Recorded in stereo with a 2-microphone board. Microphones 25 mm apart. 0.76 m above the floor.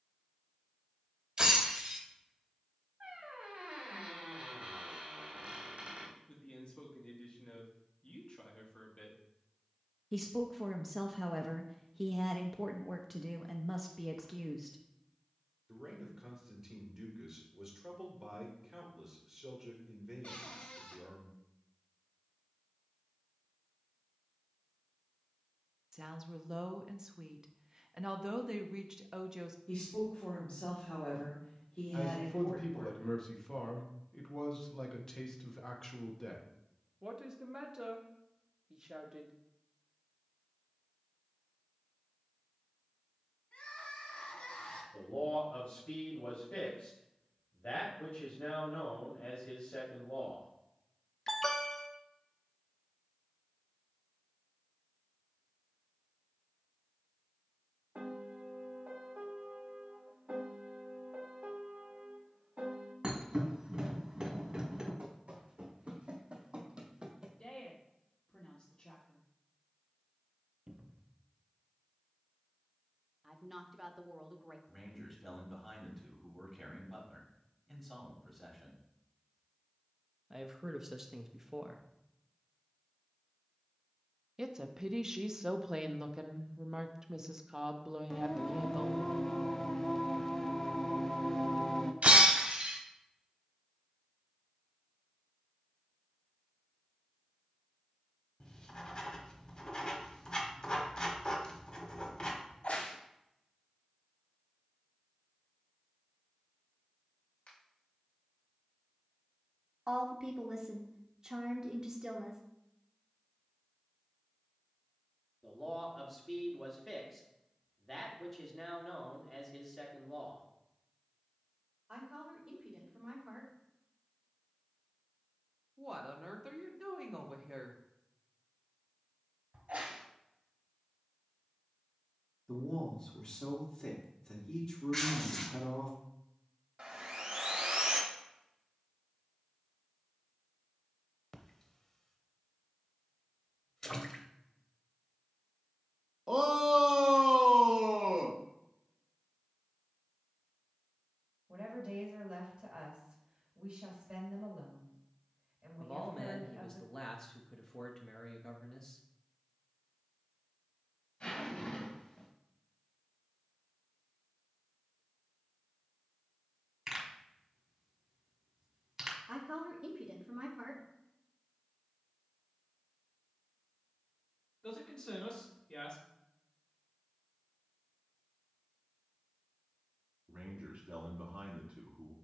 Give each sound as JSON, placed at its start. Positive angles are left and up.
{"t": 1.4, "sound": "breaking glass", "side_deg": -30, "distance_m": 2.0}
{"t": 3.0, "sound": "a squeak", "side_deg": -65, "distance_m": 2.5}
{"t": 6.3, "sound": "a man speaking", "side_deg": 50, "distance_m": 1.6}
{"t": 10.1, "sound": "a woman speaking", "side_deg": 5, "distance_m": 0.6}
{"t": 15.7, "sound": "a man speaking", "side_deg": -15, "distance_m": 2.0}
{"t": 20.2, "sound": "a cupboard door", "side_deg": 75, "distance_m": 1.6}
{"t": 25.9, "sound": "a woman speaking", "side_deg": -20, "distance_m": 0.6}
{"t": 29.7, "sound": "a woman speaking", "side_deg": 70, "distance_m": 1.8}
{"t": 31.9, "sound": "a man speaking", "side_deg": 25, "distance_m": 1.1}
{"t": 37.0, "sound": "a woman speaking", "side_deg": -25, "distance_m": 1.0}
{"t": 43.5, "sound": "crying", "side_deg": 65, "distance_m": 1.7}
{"t": 44.9, "sound": "a man speaking", "side_deg": 80, "distance_m": 3.0}
{"t": 51.3, "sound": "an alarm", "side_deg": 20, "distance_m": 0.7}
{"t": 58.0, "sound": "a piano", "side_deg": -85, "distance_m": 1.0}
{"t": 63.0, "sound": "a thud", "side_deg": -30, "distance_m": 1.9}
{"t": 65.0, "sound": "running footsteps", "side_deg": -70, "distance_m": 2.5}
{"t": 67.4, "sound": "a woman speaking", "side_deg": 45, "distance_m": 1.2}
{"t": 70.7, "sound": "a cupboard door", "side_deg": -30, "distance_m": 0.6}
{"t": 73.2, "sound": "a woman speaking", "side_deg": -10, "distance_m": 0.9}
{"t": 74.7, "sound": "a man speaking", "side_deg": 5, "distance_m": 1.9}
{"t": 80.3, "sound": "a man speaking", "side_deg": -10, "distance_m": 0.6}
{"t": 84.4, "sound": "a woman speaking", "side_deg": -20, "distance_m": 0.6}
{"t": 88.1, "sound": "singing", "side_deg": 25, "distance_m": 0.6}
{"t": 92.0, "sound": "breaking glass", "side_deg": -75, "distance_m": 1.8}
{"t": 98.4, "sound": "writing", "side_deg": 35, "distance_m": 1.4}
{"t": 102.5, "sound": "a crack", "side_deg": 70, "distance_m": 1.4}
{"t": 107.5, "sound": "a finger snap", "side_deg": 75, "distance_m": 2.5}
{"t": 109.9, "sound": "a woman speaking", "side_deg": -25, "distance_m": 0.9}
{"t": 115.4, "sound": "a man speaking", "side_deg": 10, "distance_m": 1.7}
{"t": 121.9, "sound": "a woman speaking", "side_deg": -30, "distance_m": 3.0}
{"t": 125.8, "sound": "a woman speaking", "side_deg": -15, "distance_m": 1.1}
{"t": 129.5, "sound": "a crack", "side_deg": -70, "distance_m": 2.5}
{"t": 132.5, "sound": "a man speaking", "side_deg": 30, "distance_m": 1.3}
{"t": 134.9, "sound": "tearing paper", "side_deg": 20, "distance_m": 1.3}
{"t": 136.8, "sound": "sawing", "side_deg": -50, "distance_m": 1.9}
{"t": 141.3, "sound": "a splash", "side_deg": 20, "distance_m": 0.7}
{"t": 146.3, "sound": "a shout", "side_deg": -20, "distance_m": 1.0}
{"t": 151.5, "sound": "a woman speaking", "side_deg": -45, "distance_m": 3.0}
{"t": 155.8, "sound": "a man speaking", "side_deg": 30, "distance_m": 0.9}
{"t": 161.2, "sound": "a zipper", "side_deg": 50, "distance_m": 2.5}
{"t": 166.9, "sound": "a pop", "side_deg": -20, "distance_m": 2.0}
{"t": 169.3, "sound": "a woman speaking", "side_deg": -35, "distance_m": 1.3}
{"t": 174.6, "sound": "a man speaking", "side_deg": 45, "distance_m": 2.5}
{"t": 180.3, "sound": "a man speaking", "side_deg": -65, "distance_m": 1.1}